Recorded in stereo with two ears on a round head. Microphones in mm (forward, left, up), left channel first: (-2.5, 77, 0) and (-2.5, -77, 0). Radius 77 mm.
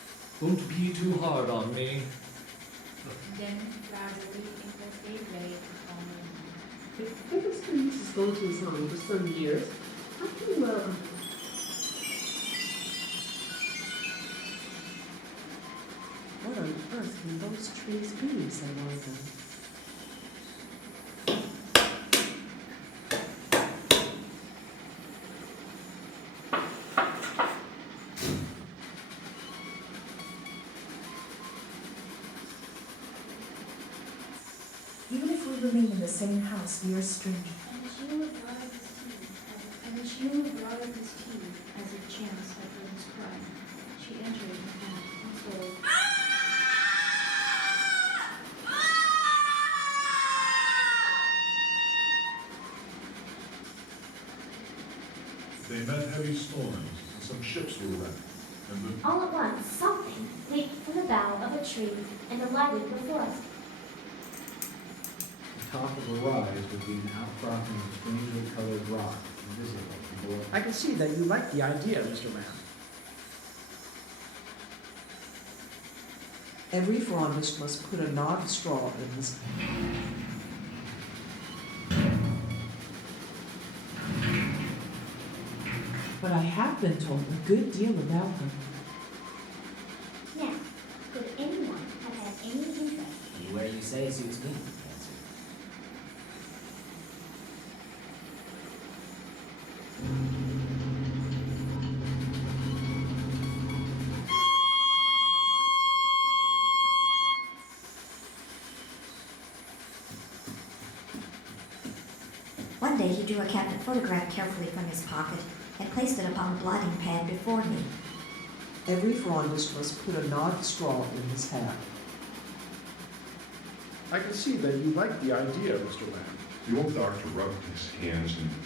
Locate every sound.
0.4 s a man speaking: 55° left (ahead or behind), 1.6 m; by 3.1 s 80° right, 1.7 m
3.2 s a woman speaking: 70° right (ahead or behind), 2.5 m
7.0 s a woman speaking: 25° left (ahead or behind), 0.8 m
11.1 s a chime: 5° left (ahead or behind), 0.9 m
16.4 s a woman speaking: 20° right (ahead or behind), 0.6 m
21.3 s hammering: centre (ahead or behind), 0.8 m
26.5 s a gunshot: 15° right (ahead or behind), 0.7 m
28.2 s a camera shutter: 65° left (ahead or behind), 1.6 m
35.1 s a woman speaking: 15° left (ahead or behind), 0.9 m
37.7 s a woman speaking: 65° right (ahead or behind), 1.6 m
39.8 s a woman speaking: 60° right (ahead or behind), 2.0 m
45.8 s a scream: 85° right, 2.5 m
50.4 s a trumpet: 50° right (ahead or behind), 2 m
55.6 s a man speaking: 5° left (ahead or behind), 1.2 m
59.0 s a woman speaking: 75° right (ahead or behind), 1.9 m
64.2 s a crack: 60° left (ahead or behind), 0.8 m
65.6 s a man speaking: 30° left (ahead or behind), 0.7 m
70.5 s a man speaking: 65° right (ahead or behind), 0.6 m
76.7 s a woman speaking: 30° left (ahead or behind), 0.5 m
79.4 s a sliding door: 55° right (ahead or behind), 2 m
86.2 s a woman speaking: 30° left (ahead or behind), 0.5 m
90.3 s a woman speaking: 40° right (ahead or behind), 1.1 m
93.3 s a man speaking: 30° right (ahead or behind), 0.9 m
100.0 s a microwave: 50° left (ahead or behind), 1.2 m
104.3 s a violin: 50° left (ahead or behind), 1.4 m
110.1 s footsteps: 5° left (ahead or behind), 1.1 m; by 112.7 s 75° right (ahead or behind), 3 m
112.8 s a woman speaking: 20° left (ahead or behind), 0.7 m
118.9 s a woman speaking: 25° left (ahead or behind), 0.6 m
124.1 s a man speaking: 55° left (ahead or behind), 0.5 m
126.7 s a man speaking: 45° right (ahead or behind), 1.4 m